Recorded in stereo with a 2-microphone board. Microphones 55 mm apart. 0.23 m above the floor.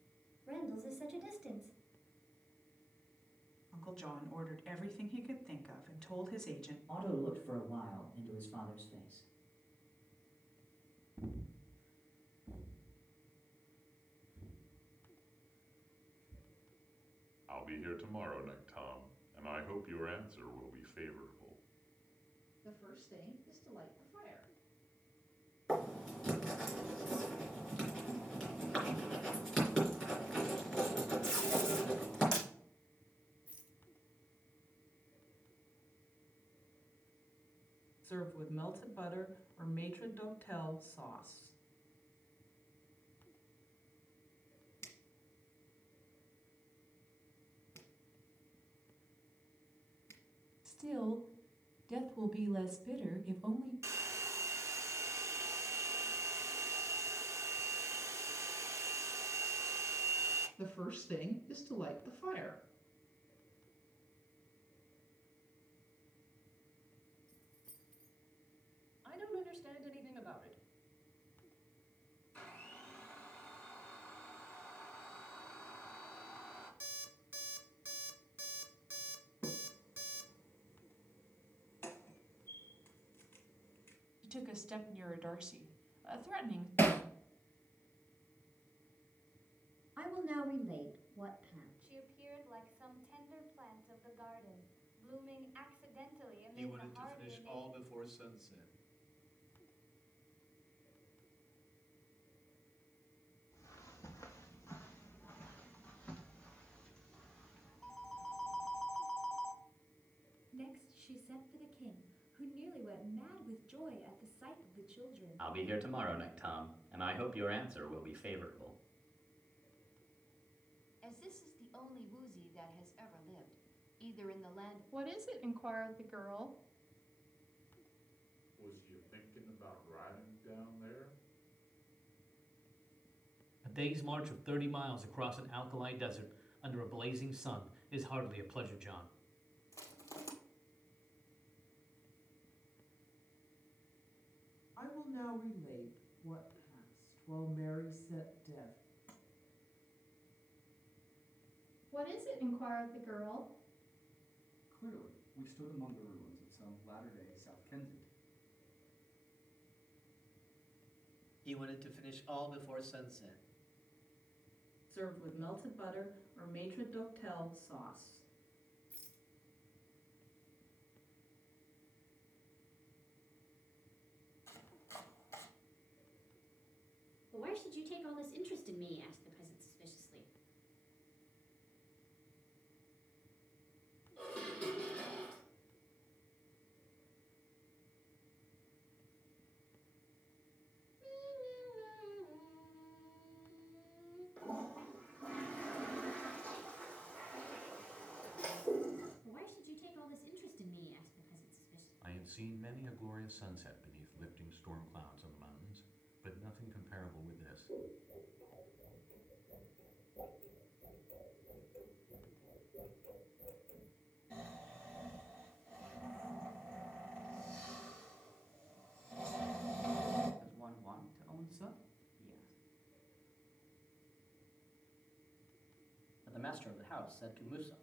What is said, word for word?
Rendell's is such a distance. Uncle John ordered everything he could think of and told his agent. Otto looked for a while into his father's face. I'll be here tomorrow night, Tom, and I hope your answer will be favorable. The first thing is to light the fire. Served with melted butter or maitre d'hotel sauce. Still, death will be less bitter if only... The first thing is to light the fire. I don't understand anything about it. He took a step nearer Darcy, uh, threatening. I will now relate what passed. She appeared like some tender plant of the garden, blooming accidentally amid the hardy... He wanted to finish all before sunset. Next, she sent for the king, who nearly went mad with joy at the sight of the children. I'll be here tomorrow night, Tom, and I hope your answer will be favorable. As this is the only Woozy that has ever lived, either in the land... What is it? Inquired the girl. Was you thinking about riding down there? A day's march of thirty miles across an alkali desert under a blazing sun is hardly a pleasure, John. I will now relate what passed while Mary sat death. What is it? Inquired the girl. Clearly, we stood among the ruins of some latter-day South Kensington. He wanted to finish all before sunset. Served with melted butter or maitre d'hotel sauce. Well, why should you take all this interest in me? Asked the peasant suspiciously. I have seen many a glorious sunset beneath lifting storm clouds on the mountains, but nothing comparable with this. Does one want to own some? Yes. But the master of the house said to Musa,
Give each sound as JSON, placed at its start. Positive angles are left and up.
{"t": 0.5, "sound": "a woman speaking", "side_deg": -5, "distance_m": 3.0}
{"t": 3.7, "sound": "a woman speaking", "side_deg": 10, "distance_m": 1.8}
{"t": 6.9, "sound": "a man speaking", "side_deg": 20, "distance_m": 4.0}
{"t": 11.2, "sound": "breathing", "side_deg": -40, "distance_m": 0.8}
{"t": 17.5, "sound": "a man speaking", "side_deg": -20, "distance_m": 1.0}
{"t": 22.6, "sound": "a woman speaking", "side_deg": 15, "distance_m": 3.5}
{"t": 25.7, "sound": "writing", "side_deg": 5, "distance_m": 3.5}
{"t": 31.2, "sound": "tape being pulled", "side_deg": 10, "distance_m": 4.5}
{"t": 33.5, "sound": "a rattle", "side_deg": -30, "distance_m": 1.0}
{"t": 38.0, "sound": "a woman speaking", "side_deg": 40, "distance_m": 1.4}
{"t": 44.8, "sound": "a finger snap", "side_deg": 55, "distance_m": 1.7}
{"t": 50.6, "sound": "a woman speaking", "side_deg": -10, "distance_m": 1.1}
{"t": 53.8, "sound": "a hair dryer", "side_deg": -60, "distance_m": 0.6}
{"t": 60.6, "sound": "a woman speaking", "side_deg": 25, "distance_m": 1.8}
{"t": 67.3, "sound": "keys jangling", "side_deg": 10, "distance_m": 3.0}
{"t": 69.0, "sound": "a woman speaking", "side_deg": -10, "distance_m": 1.1}
{"t": 72.3, "sound": "a blender", "side_deg": 20, "distance_m": 3.0}
{"t": 76.8, "sound": "an alarm clock", "side_deg": -35, "distance_m": 1.4}
{"t": 79.4, "sound": "a crack", "side_deg": 50, "distance_m": 1.7}
{"t": 84.2, "sound": "a woman speaking", "side_deg": -15, "distance_m": 1.0}
{"t": 86.8, "sound": "hammering", "side_deg": 40, "distance_m": 1.0}
{"t": 90.0, "sound": "a woman speaking", "side_deg": -25, "distance_m": 1.9}
{"t": 91.8, "sound": "a woman speaking", "side_deg": -25, "distance_m": 1.4}
{"t": 96.5, "sound": "a man speaking", "side_deg": -5, "distance_m": 1.6}
{"t": 103.5, "sound": "footsteps", "side_deg": 85, "distance_m": 1.8}
{"t": 107.8, "sound": "a phone ringing", "side_deg": 5, "distance_m": 1.1}
{"t": 110.5, "sound": "a woman speaking", "side_deg": -10, "distance_m": 2.5}
{"t": 115.4, "sound": "a man speaking", "side_deg": -20, "distance_m": 1.0}
{"t": 121.0, "sound": "a woman speaking", "side_deg": 15, "distance_m": 1.1}
{"t": 124.9, "sound": "a woman speaking", "side_deg": -15, "distance_m": 1.0}
{"t": 128.6, "sound": "a man speaking", "side_deg": 45, "distance_m": 2.5}
{"t": 133.6, "sound": "a man speaking", "side_deg": -15, "distance_m": 1.2}
{"t": 139.7, "sound": "crushing", "side_deg": 85, "distance_m": 1.4}
{"t": 144.8, "sound": "a woman speaking", "side_deg": 45, "distance_m": 1.5}
{"t": 149.1, "sound": "tapping", "side_deg": 30, "distance_m": 4.0}
{"t": 151.9, "sound": "a woman speaking", "side_deg": 20, "distance_m": 3.5}
{"t": 154.7, "sound": "a man speaking", "side_deg": 45, "distance_m": 3.0}
{"t": 161.4, "sound": "a man speaking", "side_deg": 15, "distance_m": 1.0}
{"t": 164.9, "sound": "a woman speaking", "side_deg": 25, "distance_m": 3.0}
{"t": 168.9, "sound": "a rattle", "side_deg": 30, "distance_m": 1.4}
{"t": 174.5, "sound": "chopping", "side_deg": 60, "distance_m": 1.3}
{"t": 177.3, "sound": "a woman speaking", "side_deg": 15, "distance_m": 3.5}
{"t": 184.2, "sound": "dishes clattering", "side_deg": 15, "distance_m": 4.5}
{"t": 191.0, "sound": "singing", "side_deg": -10, "distance_m": 3.0}
{"t": 194.4, "sound": "a toilet flushing", "side_deg": 20, "distance_m": 3.5}
{"t": 199.2, "sound": "a woman speaking", "side_deg": 45, "distance_m": 2.0}
{"t": 202.0, "sound": "a man speaking", "side_deg": -30, "distance_m": 1.2}
{"t": 207.7, "sound": "scissors", "side_deg": 55, "distance_m": 2.5}
{"t": 214.3, "sound": "snoring", "side_deg": 15, "distance_m": 4.0}
{"t": 220.4, "sound": "a man speaking", "side_deg": -20, "distance_m": 1.4}
{"t": 226.3, "sound": "a man speaking", "side_deg": 25, "distance_m": 1.3}